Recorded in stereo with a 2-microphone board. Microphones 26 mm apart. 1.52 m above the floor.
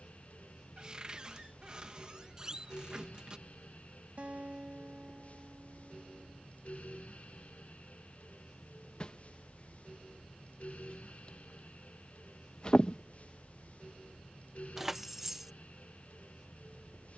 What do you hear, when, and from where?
0.8 s a cupboard door: 35° right (ahead or behind)
2.4 s a siren: 25° right (ahead or behind)
4.2 s a guitar: 55° right (ahead or behind)
9.0 s a whoosh: 35° left (ahead or behind)
14.8 s keys jangling: 15° right (ahead or behind)